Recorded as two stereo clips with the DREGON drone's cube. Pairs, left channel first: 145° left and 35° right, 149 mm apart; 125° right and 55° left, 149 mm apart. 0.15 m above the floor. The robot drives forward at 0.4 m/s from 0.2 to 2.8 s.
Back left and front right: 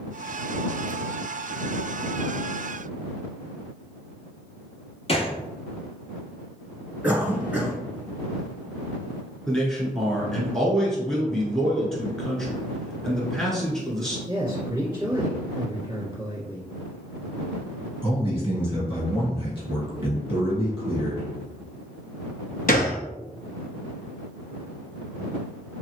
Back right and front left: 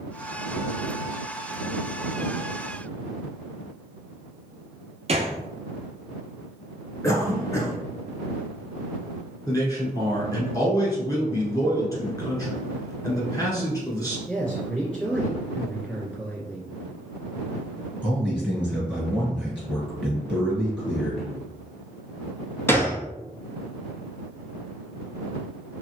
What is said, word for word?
The nation are and always will be loyal to the country, and the passage of the... Yes, pretty chilly, I returned politely. All these things have by one night's work been thoroughly cleared.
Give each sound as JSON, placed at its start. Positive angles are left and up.
{"t": 5.1, "sound": "a gunshot", "azimuth_deg": 100, "distance_m": 0.6}
{"t": 7.0, "sound": "a cough", "azimuth_deg": -95, "distance_m": 1.1}
{"t": 9.5, "sound": "a man speaking", "azimuth_deg": -135, "distance_m": 1.1}
{"t": 14.3, "sound": "a man speaking", "azimuth_deg": -60, "distance_m": 1.8}
{"t": 18.0, "sound": "a man speaking", "azimuth_deg": -65, "distance_m": 1.4}
{"t": 22.7, "sound": "a gunshot", "azimuth_deg": 160, "distance_m": 0.6}